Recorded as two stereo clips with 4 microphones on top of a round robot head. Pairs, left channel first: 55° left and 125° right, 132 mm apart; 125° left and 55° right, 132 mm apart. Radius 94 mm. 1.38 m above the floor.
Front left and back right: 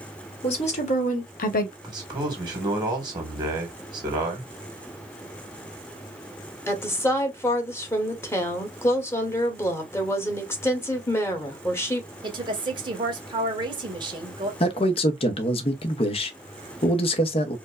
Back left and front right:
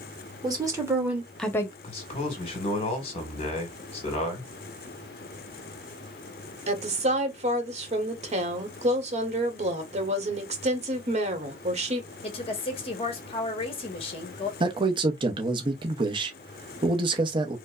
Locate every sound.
0.4 s a woman speaking: 10° left, 1.9 m; by 1.7 s 65° left, 0.9 m
1.8 s a man speaking: 170° left, 1.7 m
6.7 s a woman speaking: 20° right, 1.3 m
12.2 s a woman speaking: 175° left, 1.2 m
14.6 s a man speaking: 5° left, 0.7 m